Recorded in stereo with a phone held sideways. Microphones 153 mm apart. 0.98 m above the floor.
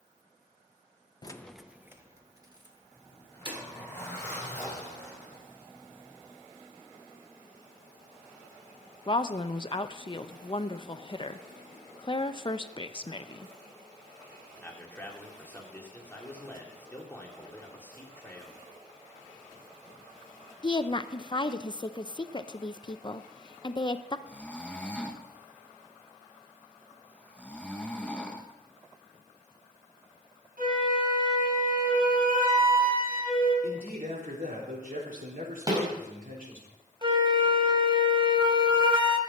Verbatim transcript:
Rosalind was outfield, wonderful hitter. Clara first base, maybe. After traveling for some distance, I was led, still blindfolded, up a steep trail. He had not confided his sacred secret to these people, and they had thought... Indeed, after that, Luke Jefferson never stated his intentions.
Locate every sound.
1.2 s keys jangling: 30° left (ahead or behind), 0.5 m; by 3.6 s 35° right (ahead or behind), 2.5 m
2.9 s a zipper: 15° left (ahead or behind), 7.5 m
9.1 s a woman speaking: 35° left (ahead or behind), 0.6 m
14.6 s a man speaking: 15° left (ahead or behind), 2 m
20.6 s a woman speaking: 35° left (ahead or behind), 0.5 m
24.3 s snoring: 10° left (ahead or behind), 0.8 m
30.6 s a flute: 75° right (ahead or behind), 5.5 m
33.6 s a man speaking: 75° right (ahead or behind), 3.5 m
35.7 s a snare drum: 25° right (ahead or behind), 4 m
37.0 s a flute: 35° right (ahead or behind), 1.3 m